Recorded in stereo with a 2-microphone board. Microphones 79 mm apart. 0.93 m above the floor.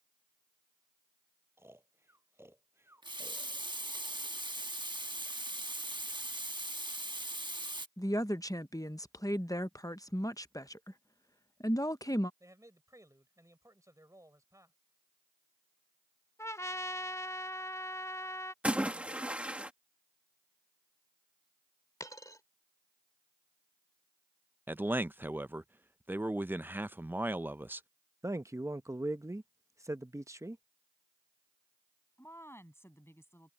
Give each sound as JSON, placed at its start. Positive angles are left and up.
{"t": 1.6, "sound": "snoring", "side_deg": -30}
{"t": 3.0, "sound": "a running tap", "side_deg": -75}
{"t": 8.0, "sound": "a woman speaking", "side_deg": 50}
{"t": 12.4, "sound": "a man speaking", "side_deg": -45}
{"t": 16.4, "sound": "a trumpet", "side_deg": 35}
{"t": 18.6, "sound": "a splash", "side_deg": -15}
{"t": 22.0, "sound": "a dropped coin", "side_deg": 50}
{"t": 24.7, "sound": "a man speaking", "side_deg": -25}
{"t": 28.2, "sound": "a man speaking", "side_deg": -40}
{"t": 32.2, "sound": "a woman speaking", "side_deg": 30}